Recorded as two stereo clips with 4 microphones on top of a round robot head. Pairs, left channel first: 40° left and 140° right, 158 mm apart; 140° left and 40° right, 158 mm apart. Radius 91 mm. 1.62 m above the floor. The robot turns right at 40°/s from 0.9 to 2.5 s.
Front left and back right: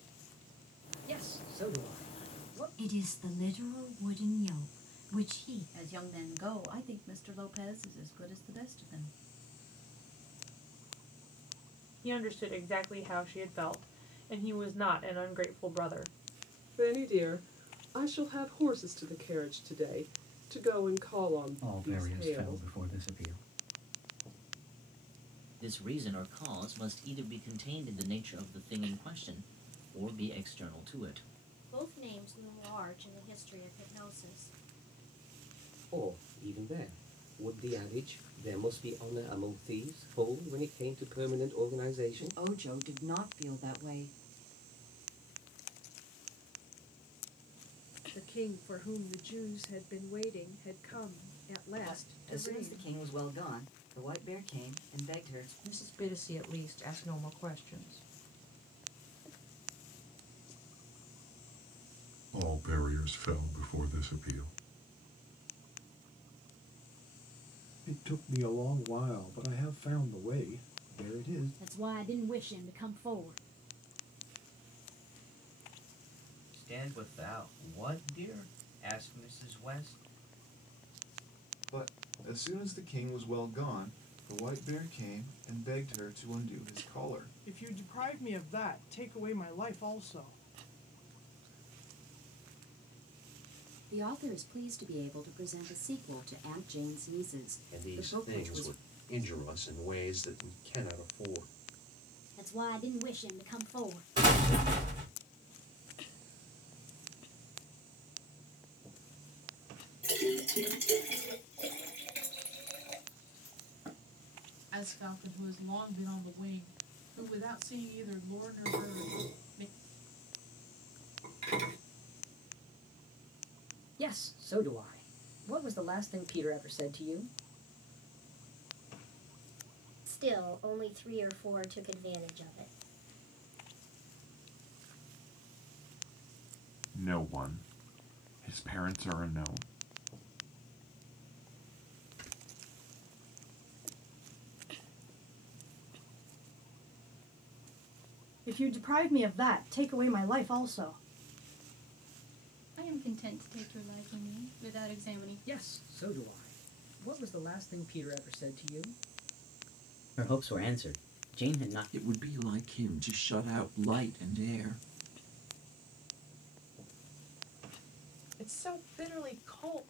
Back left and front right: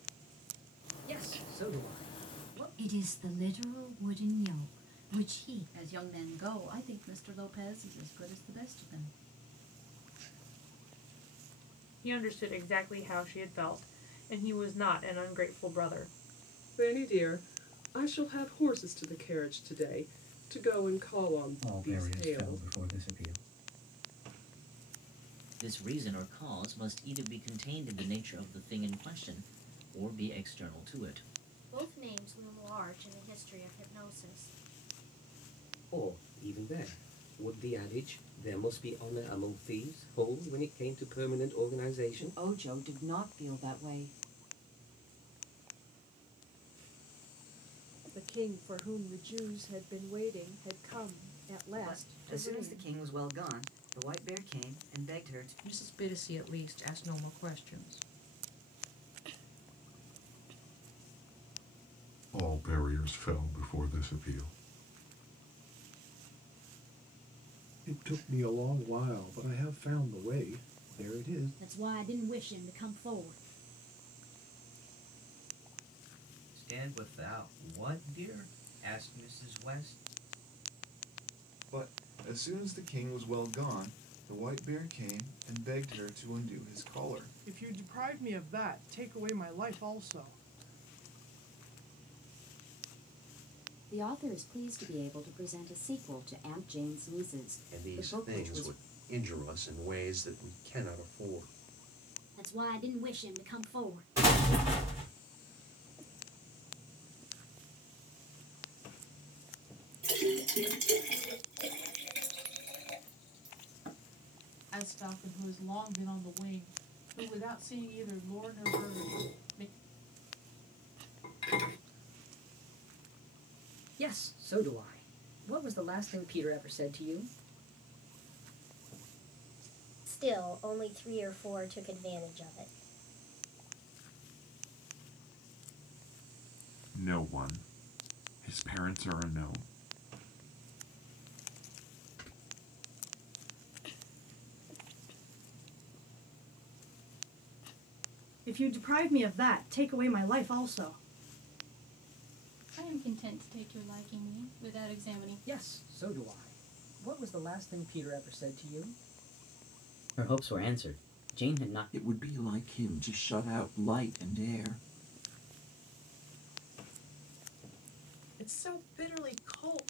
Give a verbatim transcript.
Yes, so do I. What? It is the literal wooden yoke, which he... As young men go, I think Mister Lopez is as good as the best of them. He understood exactly how she had felt, and he was not an ungrateful brother. Fanny, dear, I shall have horses to the carriage today, to go and call on all these barriers fell before this appeal. This reason or cause must either be contained in the nature of the thing in question, or be external to it. Both names loom large in the history of hypnosis. Or, even there, would the adage, there must be honor among thieves, hold when it came to permanent organization? Ojo did not feel that way. The king for whom the Jews had been waiting had come, at last, to As soon as the king was well gone, the white bear came and begged her. Missus Biddisy, at least, asked no more questions. All barriers fell before this appeal. It took me a long while, but I have found the way. There it is. That's why I didn't wish him to come forward. Stand without what, dear? Asked Missus West. But as soon as the king was well gone, the white bear came and begged her to undo his collar. If you deprive me of that, take away my life also. The author is pleased to be able to present a sequel to Aunt Jane's Nieces. And these the things was... would injure us in ways that we cannot afford. That's why I didn't wish him to come forward. As Falcon, who has long been on the wing, who without seeing either lord nor bird... Yes, so do I. What was the last thing Peter ever said to you? Still, only three or four took advantage of it. No one. His parents are unknown. If you deprive me of that, take away my life also. I am content to take your life in me without examining. Yes, so do I. What was the last thing Peter ever said to you? Her hopes were answered. Jane had not... It would be like him to shut out light and air. It's so bitterly cold.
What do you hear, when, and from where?
1.1 s a man speaking: 90° right, 1.3 m; by 2.7 s 35° right, 1.3 m
2.8 s a woman speaking: 50° right, 1.6 m
5.7 s a woman speaking: 60° right, 1.6 m
12.0 s a woman speaking: 125° left, 0.6 m
16.8 s a woman speaking: 160° left, 0.6 m
21.6 s a man speaking: 70° right, 1.2 m
25.6 s a man speaking: 80° right, 1.2 m
31.7 s a woman speaking: 10° right, 1.2 m
35.9 s a man speaking: 165° left, 0.6 m
42.2 s a woman speaking: 95° right, 0.9 m
48.1 s a woman speaking: 20° left, 0.5 m
51.9 s a man speaking: 20° right, 1.0 m
55.6 s a woman speaking: 115° left, 0.7 m
62.3 s a man speaking: 145° right, 1.1 m
67.9 s a man speaking: 15° right, 1.3 m
71.6 s a woman speaking: 65° right, 0.5 m
76.5 s a man speaking: 50° right, 1.5 m
81.7 s a man speaking: 15° right, 1.0 m
87.5 s a woman speaking: 10° right, 0.6 m
93.9 s a woman speaking: 125° right, 0.9 m
97.7 s a man speaking: 15° right, 1.0 m
102.4 s a woman speaking: 30° right, 1.0 m
104.2 s an explosion: 95° right, 1.6 m
110.0 s a splash: 60° right, 2 m
114.7 s a woman speaking: 140° right, 1.1 m
118.7 s dishes clattering: 175° right, 0.7 m
124.0 s a man speaking: 70° right, 0.9 m
130.1 s a woman speaking: 130° right, 1.1 m
136.9 s a man speaking: 125° left, 0.8 m
142.2 s snoring: 120° right, 1.4 m
148.5 s a woman speaking: 70° right, 0.8 m
152.8 s a woman speaking: 100° right, 1.1 m
155.5 s a man speaking: 25° left, 0.8 m
160.2 s a man speaking: 85° left, 0.5 m
161.9 s a woman speaking: 145° right, 0.6 m
168.4 s a woman speaking: 135° left, 0.7 m